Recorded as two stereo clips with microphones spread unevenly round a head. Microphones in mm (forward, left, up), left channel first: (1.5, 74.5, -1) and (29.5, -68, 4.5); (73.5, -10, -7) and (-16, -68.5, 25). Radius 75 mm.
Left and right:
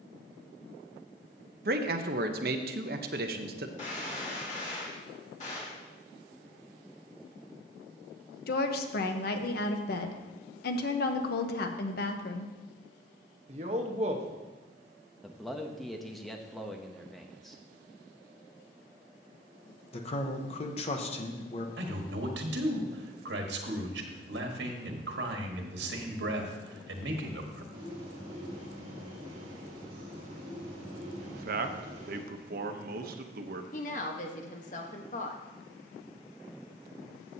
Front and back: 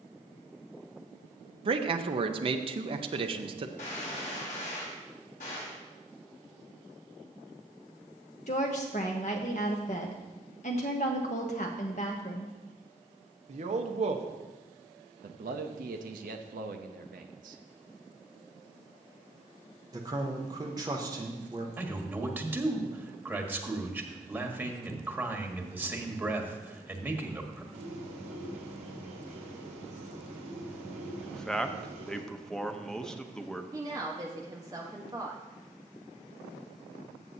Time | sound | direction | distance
1.6 | a man speaking | 110° right | 0.9 m
3.8 | a gunshot | 60° left | 3 m
8.5 | a woman speaking | 85° left | 1.0 m
13.5 | a man speaking | 130° right | 1.0 m
15.2 | a man speaking | 170° right | 0.8 m
19.9 | a man speaking | 155° left | 1.0 m
21.8 | a man speaking | 75° right | 1.5 m
27.7 | a bird | 140° right | 2.5 m
31.2 | a man speaking | 50° right | 0.9 m
33.7 | a woman speaking | 145° left | 1.2 m